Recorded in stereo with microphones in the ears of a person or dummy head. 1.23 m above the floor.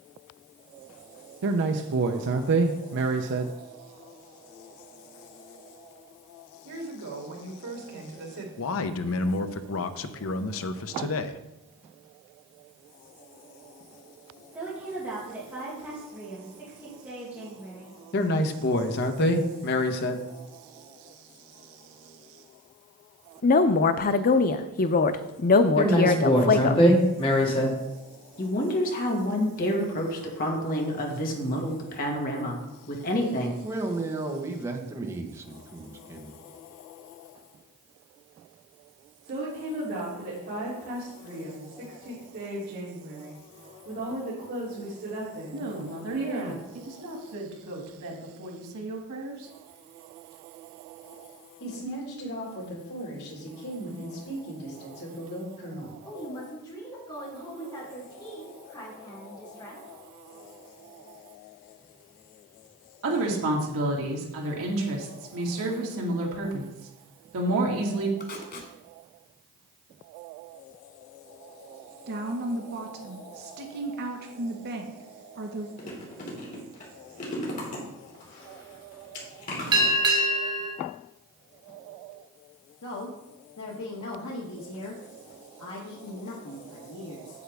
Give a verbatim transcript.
They're nice boys, aren't they? Mary said. Years ago, when you first came to the city... Why do metamorphic rocks appear on the surface today? So it came about that at five past three on the sixteenth day of January... They're nice boys, aren't they? Mary said. No more Patagonia, he roared. No more Tierra del Fuego. Aren't they? Mary said. He wonders how one dare approach the chronicling of this muddled panorama with anything. Well, now, leave that to me, said Coonskin. So it came about that at five past three on the sixteenth day of January, with all of the clothes we stood up in... No, Mother, yeah. no. It is not good to go to bed before you say your prayers. He snatched it off with a flourish as he came within speaking distance of the little colonel. Oh, you mustn't dream of going home without your tea, cried Pan in distress. Other responsibilities, other interests, may serve a similar purpose, though more easily... Down on the bottom, sticking out from the bank, are the... So, there being no honeybees here, I've eaten nothing for years.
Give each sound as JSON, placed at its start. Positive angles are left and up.
{"t": 1.4, "sound": "a man speaking", "side_deg": -60, "distance_m": 0.7}
{"t": 6.7, "sound": "a woman speaking", "side_deg": -85, "distance_m": 3.0}
{"t": 8.6, "sound": "a man speaking", "side_deg": 65, "distance_m": 0.7}
{"t": 14.5, "sound": "a woman speaking", "side_deg": -10, "distance_m": 1.9}
{"t": 18.1, "sound": "a man speaking", "side_deg": 55, "distance_m": 1.0}
{"t": 23.4, "sound": "a woman speaking", "side_deg": 40, "distance_m": 0.6}
{"t": 25.8, "sound": "a man speaking", "side_deg": 25, "distance_m": 2.0}
{"t": 28.4, "sound": "a woman speaking", "side_deg": 45, "distance_m": 2.0}
{"t": 33.6, "sound": "a man speaking", "side_deg": -15, "distance_m": 1.2}
{"t": 39.2, "sound": "a woman speaking", "side_deg": -50, "distance_m": 3.0}
{"t": 45.5, "sound": "a woman speaking", "side_deg": -80, "distance_m": 2.0}
{"t": 51.6, "sound": "a woman speaking", "side_deg": 55, "distance_m": 4.0}
{"t": 56.0, "sound": "a woman speaking", "side_deg": 20, "distance_m": 4.0}
{"t": 63.0, "sound": "a woman speaking", "side_deg": -70, "distance_m": 2.5}
{"t": 68.2, "sound": "tape being pulled", "side_deg": 50, "distance_m": 1.6}
{"t": 72.1, "sound": "a woman speaking", "side_deg": -50, "distance_m": 1.1}
{"t": 75.8, "sound": "chewing", "side_deg": 40, "distance_m": 3.0}
{"t": 79.7, "sound": "a bell", "side_deg": -25, "distance_m": 2.0}
{"t": 82.8, "sound": "a woman speaking", "side_deg": 90, "distance_m": 1.3}